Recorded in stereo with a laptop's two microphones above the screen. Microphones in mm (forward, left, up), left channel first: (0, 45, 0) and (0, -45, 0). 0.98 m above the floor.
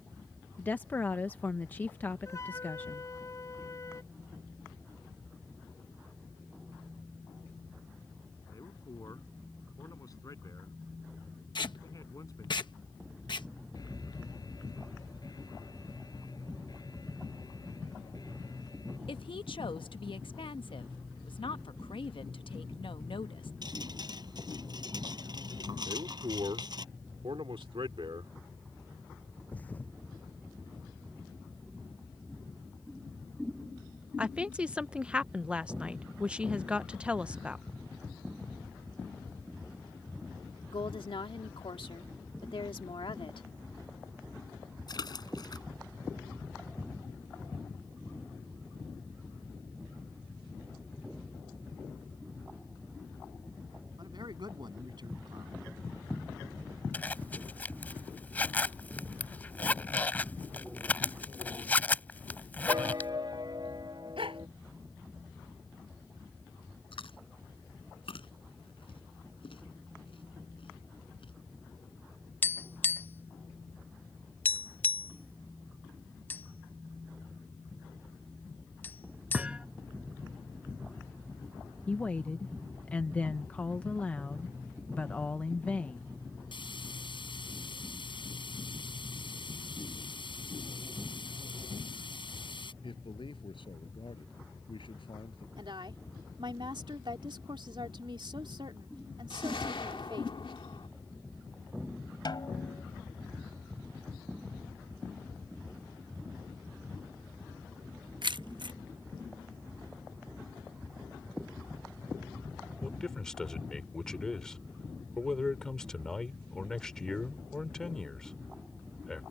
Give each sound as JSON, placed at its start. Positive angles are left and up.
{"t": 0.6, "sound": "a woman speaking", "side_deg": 20}
{"t": 2.2, "sound": "a flute", "side_deg": 35}
{"t": 8.5, "sound": "a man speaking", "side_deg": 40}
{"t": 11.6, "sound": "tape being pulled", "side_deg": 60}
{"t": 13.8, "sound": "an alarm", "side_deg": 50}
{"t": 19.1, "sound": "a woman speaking", "side_deg": 75}
{"t": 23.6, "sound": "dripping", "side_deg": -55}
{"t": 25.9, "sound": "a man speaking", "side_deg": -80}
{"t": 29.5, "sound": "a thud", "side_deg": 20}
{"t": 34.2, "sound": "a woman speaking", "side_deg": -15}
{"t": 40.7, "sound": "a woman speaking", "side_deg": 80}
{"t": 44.9, "sound": "a splash", "side_deg": 55}
{"t": 54.0, "sound": "a man speaking", "side_deg": -55}
{"t": 56.9, "sound": "a zipper", "side_deg": 20}
{"t": 62.7, "sound": "a piano", "side_deg": -60}
{"t": 64.2, "sound": "a dog barking", "side_deg": -85}
{"t": 66.9, "sound": "chewing", "side_deg": 85}
{"t": 72.4, "sound": "tapping", "side_deg": 20}
{"t": 79.3, "sound": "a thud", "side_deg": -15}
{"t": 81.9, "sound": "a woman speaking", "side_deg": 15}
{"t": 86.5, "sound": "frying", "side_deg": 70}
{"t": 92.8, "sound": "a man speaking", "side_deg": 70}
{"t": 95.6, "sound": "a woman speaking", "side_deg": -65}
{"t": 99.3, "sound": "a whoosh", "side_deg": 75}
{"t": 102.2, "sound": "a snare drum", "side_deg": 55}
{"t": 108.2, "sound": "keys jangling", "side_deg": -65}
{"t": 112.8, "sound": "a man speaking", "side_deg": 10}